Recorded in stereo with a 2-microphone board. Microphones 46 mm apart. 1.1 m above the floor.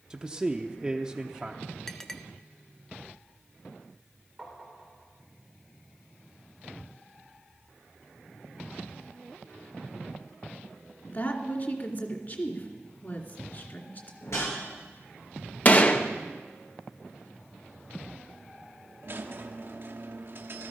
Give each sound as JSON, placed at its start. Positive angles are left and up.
{"t": 0.1, "sound": "a man speaking", "side_deg": -15, "distance_m": 0.8}
{"t": 1.9, "sound": "a clink", "side_deg": 10, "distance_m": 0.7}
{"t": 4.4, "sound": "tapping", "side_deg": 5, "distance_m": 3.5}
{"t": 11.1, "sound": "a woman speaking", "side_deg": 45, "distance_m": 2.5}
{"t": 14.2, "sound": "a whoosh", "side_deg": 80, "distance_m": 5.0}
{"t": 15.7, "sound": "a gunshot", "side_deg": 35, "distance_m": 0.9}
{"t": 19.0, "sound": "a squeak", "side_deg": -50, "distance_m": 1.0}